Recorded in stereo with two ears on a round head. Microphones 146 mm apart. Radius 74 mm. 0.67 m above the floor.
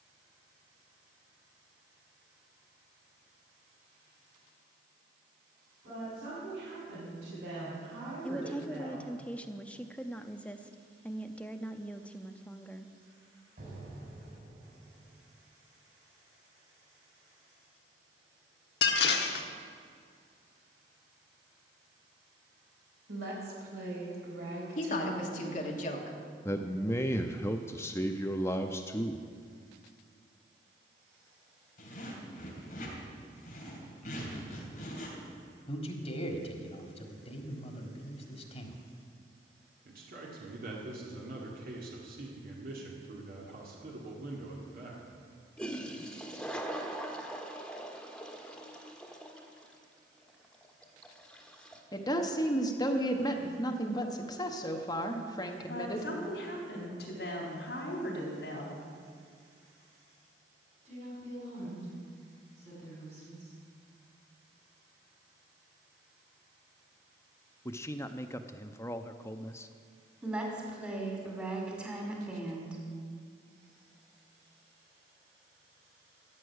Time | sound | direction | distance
5.8 | a woman speaking | 70° right (ahead or behind) | 6 m
8.2 | a woman speaking | 10° left (ahead or behind) | 0.6 m
13.6 | an explosion | 60° right (ahead or behind) | 6 m
18.8 | dishes clattering | 70° left (ahead or behind) | 1.0 m
23.1 | a woman speaking | 75° right (ahead or behind) | 4 m
24.8 | a woman speaking | 50° left (ahead or behind) | 1.3 m
26.4 | a man speaking | 15° left (ahead or behind) | 0.5 m
31.8 | a zipper | 50° left (ahead or behind) | 3 m
35.7 | a man speaking | 35° left (ahead or behind) | 1.6 m
39.9 | a man speaking | 60° right (ahead or behind) | 1.9 m
45.6 | a toilet flushing | 5° left (ahead or behind) | 1.3 m
51.9 | a woman speaking | 25° left (ahead or behind) | 1.0 m
55.7 | a woman speaking | 65° left (ahead or behind) | 4 m
60.9 | a woman speaking | 40° right (ahead or behind) | 4.5 m
67.7 | a man speaking | 15° left (ahead or behind) | 0.5 m
70.2 | a woman speaking | 15° right (ahead or behind) | 2.0 m